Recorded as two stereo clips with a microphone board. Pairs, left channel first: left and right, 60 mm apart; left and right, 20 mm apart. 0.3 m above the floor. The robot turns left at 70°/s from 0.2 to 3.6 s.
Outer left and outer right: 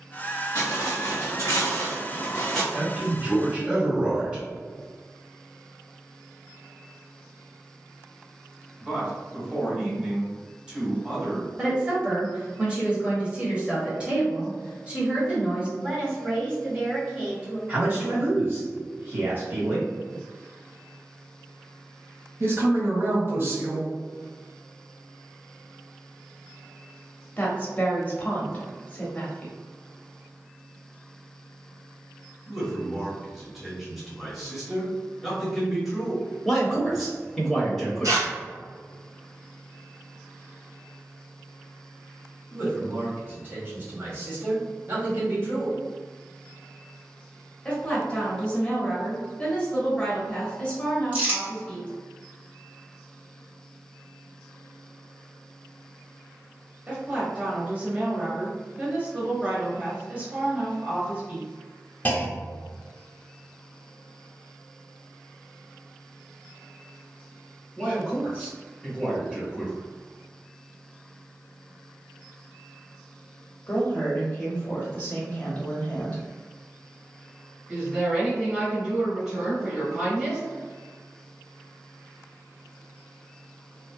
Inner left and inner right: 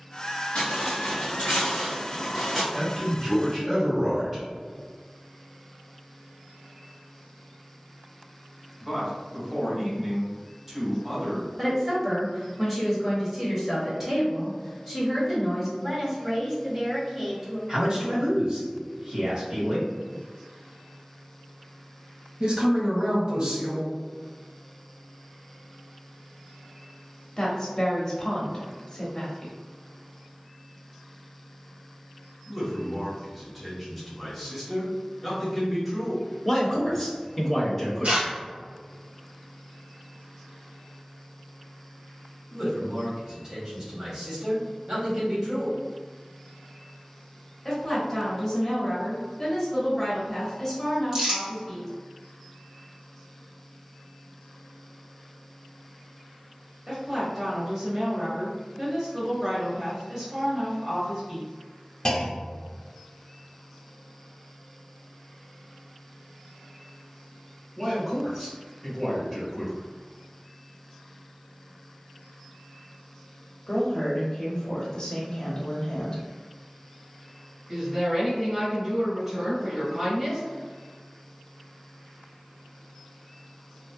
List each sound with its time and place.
0.6 s footsteps: 75° left (ahead or behind), 1.7 m; by 2.6 s 5° left (ahead or behind), 1.2 m
2.7 s a man speaking: 85° right, 1.6 m; by 4.5 s 145° right, 1.6 m
8.8 s a man speaking: 20° right (ahead or behind), 1.6 m
11.6 s a woman speaking: 20° right (ahead or behind), 1.2 m
15.8 s a woman speaking: 30° right (ahead or behind), 1.9 m
17.7 s a man speaking: 30° right (ahead or behind), 1.3 m
22.4 s a woman speaking: 45° right (ahead or behind), 1.3 m
27.4 s a woman speaking: 30° left (ahead or behind), 1.0 m
32.5 s a man speaking: 5° right (ahead or behind), 1.3 m
36.5 s a man speaking: centre (ahead or behind), 0.9 m
38.0 s tearing paper: 70° right (ahead or behind), 1.3 m
42.5 s a man speaking: 35° right (ahead or behind), 1.6 m
47.6 s a woman speaking: 15° left (ahead or behind), 1.2 m
51.1 s crumpling: 30° right (ahead or behind), 1.6 m
56.9 s a woman speaking: 25° right (ahead or behind), 1.3 m
62.0 s a clunk: 30° left (ahead or behind), 0.7 m
67.8 s a man speaking: 10° right (ahead or behind), 1.5 m
73.7 s a woman speaking: 20° left (ahead or behind), 1.0 m
77.7 s a woman speaking: centre (ahead or behind), 1.8 m